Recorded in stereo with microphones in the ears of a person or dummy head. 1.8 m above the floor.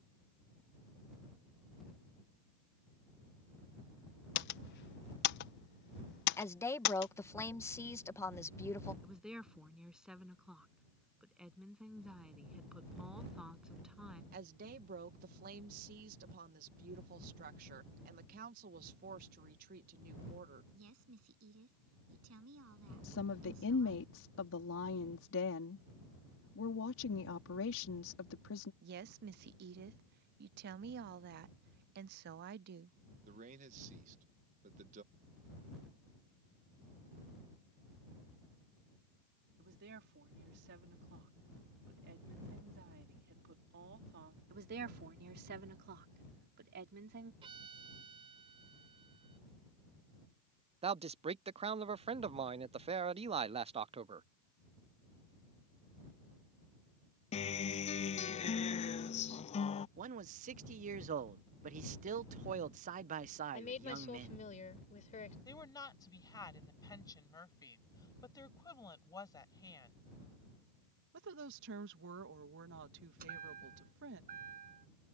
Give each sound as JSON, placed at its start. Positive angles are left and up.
{"t": 4.3, "sound": "typing on a keyboard", "side_deg": 60}
{"t": 6.4, "sound": "a woman speaking", "side_deg": 10}
{"t": 9.0, "sound": "a woman speaking", "side_deg": -5}
{"t": 14.3, "sound": "a woman speaking", "side_deg": -50}
{"t": 20.7, "sound": "a woman speaking", "side_deg": -90}
{"t": 23.0, "sound": "a woman speaking", "side_deg": 75}
{"t": 28.8, "sound": "a woman speaking", "side_deg": -60}
{"t": 33.3, "sound": "a man speaking", "side_deg": -45}
{"t": 39.6, "sound": "a woman speaking", "side_deg": -65}
{"t": 44.5, "sound": "a woman speaking", "side_deg": -60}
{"t": 47.4, "sound": "a violin", "side_deg": -30}
{"t": 50.8, "sound": "a man speaking", "side_deg": -35}
{"t": 57.3, "sound": "a guitar", "side_deg": 35}
{"t": 60.0, "sound": "a man speaking", "side_deg": -40}
{"t": 63.5, "sound": "a woman speaking", "side_deg": 35}
{"t": 65.5, "sound": "a woman speaking", "side_deg": 20}
{"t": 71.1, "sound": "a woman speaking", "side_deg": -70}
{"t": 73.2, "sound": "a chime", "side_deg": -50}